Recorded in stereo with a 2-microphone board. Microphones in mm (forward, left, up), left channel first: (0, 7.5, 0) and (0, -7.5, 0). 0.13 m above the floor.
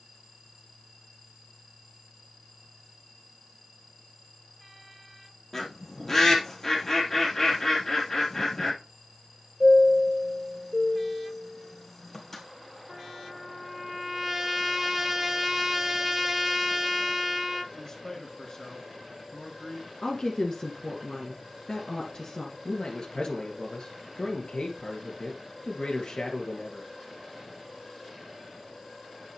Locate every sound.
5.5 s a bird: 25° left (ahead or behind), 3.5 m
9.6 s a chime: 15° left (ahead or behind), 2 m
12.9 s a trumpet: 15° right (ahead or behind), 1.0 m
17.7 s a man speaking: 30° left (ahead or behind), 1.9 m
20.0 s a woman speaking: 40° left (ahead or behind), 1.9 m
22.6 s a man speaking: 55° left (ahead or behind), 2.5 m